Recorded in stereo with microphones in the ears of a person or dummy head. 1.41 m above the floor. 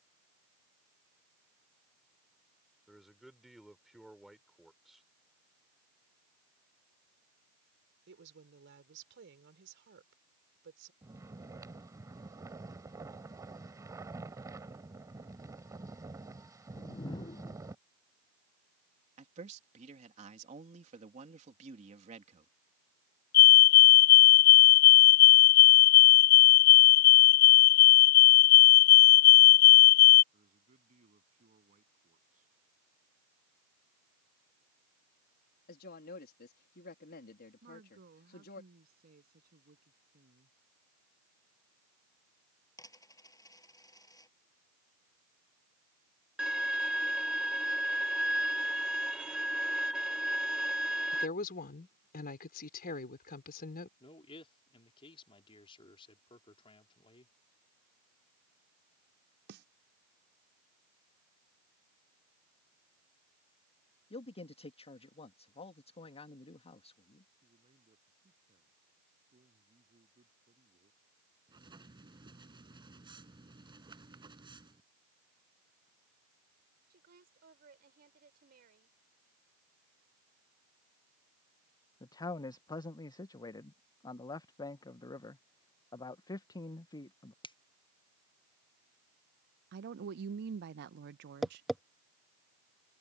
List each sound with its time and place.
2.9 s a man speaking: centre (ahead or behind)
8.1 s a woman speaking: 80° right
11.0 s snoring: 20° right (ahead or behind)
16.8 s a whoosh: 25° left (ahead or behind)
19.2 s a man speaking: 45° right (ahead or behind)
23.3 s a fire alarm: 55° left (ahead or behind)
30.3 s a man speaking: 40° right (ahead or behind)
35.7 s a woman speaking: 60° left (ahead or behind)
37.6 s a woman speaking: 50° right (ahead or behind)
42.8 s a dropped coin: 20° left (ahead or behind)
46.4 s a violin: centre (ahead or behind)
51.1 s a woman speaking: 55° left (ahead or behind)
54.0 s a man speaking: 30° left (ahead or behind)
59.5 s a snare drum: 60° right (ahead or behind)
64.1 s a man speaking: 35° left (ahead or behind)
67.4 s a man speaking: 30° right (ahead or behind)
71.5 s writing: 25° right (ahead or behind)
76.9 s a woman speaking: 50° right (ahead or behind)
82.0 s a man speaking: 25° left (ahead or behind)
87.4 s a finger snap: 30° left (ahead or behind)
89.7 s a woman speaking: 60° right (ahead or behind)
91.4 s tapping: centre (ahead or behind)